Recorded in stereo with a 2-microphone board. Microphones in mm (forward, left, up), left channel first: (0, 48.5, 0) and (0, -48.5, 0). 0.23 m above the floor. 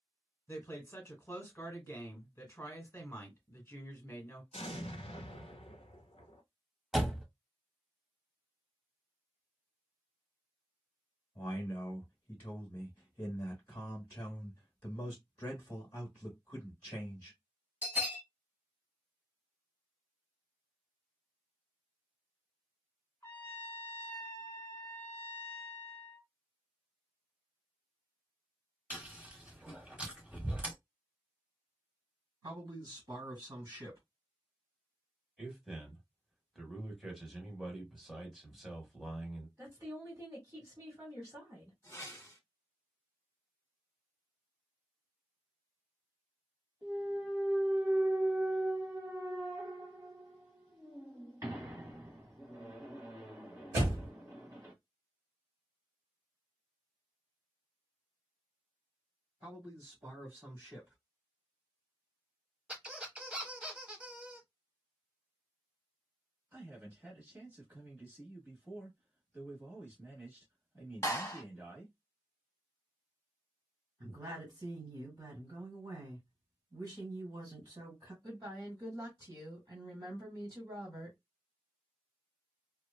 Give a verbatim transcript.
They played such a close-guarded game that try as they might, the juniors made no... I know, he told me, in that calm tone, the most dreadful outlook couldn't change. Probably the spar of some ship. If then the ruler catches anybody besides himself lying in... That's the only thing that keeps me from your side. Probably the spar of some ship. I haven't had a chance of coming to see you before, though we've always managed, I mean, Auntie and I. I'm glad at seeing you, but I'm going away. Wishing you wasn't so... Goodbye and good luck to you, and remember me to Robert.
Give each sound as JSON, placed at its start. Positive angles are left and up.
{"t": 0.5, "sound": "a woman speaking", "side_deg": 25, "distance_m": 1.3}
{"t": 4.5, "sound": "an explosion", "side_deg": 85, "distance_m": 0.5}
{"t": 6.9, "sound": "a door slam", "side_deg": 0, "distance_m": 0.7}
{"t": 11.3, "sound": "a man speaking", "side_deg": 25, "distance_m": 1.0}
{"t": 17.8, "sound": "a bell", "side_deg": -15, "distance_m": 0.8}
{"t": 23.2, "sound": "a trumpet", "side_deg": 20, "distance_m": 1.7}
{"t": 28.9, "sound": "chewing", "side_deg": -15, "distance_m": 1.0}
{"t": 32.4, "sound": "a man speaking", "side_deg": -40, "distance_m": 2.0}
{"t": 35.4, "sound": "a man speaking", "side_deg": 0, "distance_m": 1.0}
{"t": 39.6, "sound": "a woman speaking", "side_deg": -30, "distance_m": 1.6}
{"t": 41.8, "sound": "a whoosh", "side_deg": 25, "distance_m": 1.0}
{"t": 46.8, "sound": "a clunk", "side_deg": -35, "distance_m": 1.4}
{"t": 53.7, "sound": "a door slam", "side_deg": -30, "distance_m": 1.3}
{"t": 59.4, "sound": "a man speaking", "side_deg": -25, "distance_m": 1.6}
{"t": 62.7, "sound": "a squeak", "side_deg": -10, "distance_m": 0.7}
{"t": 66.5, "sound": "a man speaking", "side_deg": -20, "distance_m": 1.0}
{"t": 71.0, "sound": "a clap", "side_deg": 30, "distance_m": 1.2}
{"t": 74.0, "sound": "a woman speaking", "side_deg": -40, "distance_m": 1.9}
{"t": 78.2, "sound": "a woman speaking", "side_deg": -45, "distance_m": 1.8}